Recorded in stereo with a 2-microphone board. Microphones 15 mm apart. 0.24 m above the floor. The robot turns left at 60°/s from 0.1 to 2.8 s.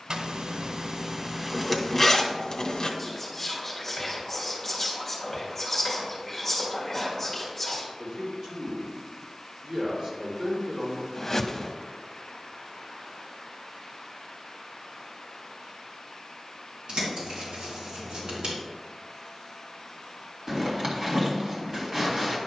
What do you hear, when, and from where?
0.1 s a zipper: 55° right (ahead or behind), 0.9 m; by 2.9 s 50° left (ahead or behind), 0.9 m
3.0 s whispering: 15° left (ahead or behind), 1.6 m
8.0 s a man speaking: 50° right (ahead or behind), 2.5 m
11.2 s a whoosh: 25° left (ahead or behind), 0.7 m
16.9 s a bird: 60° right (ahead or behind), 3 m
20.5 s a zipper: 30° right (ahead or behind), 1.9 m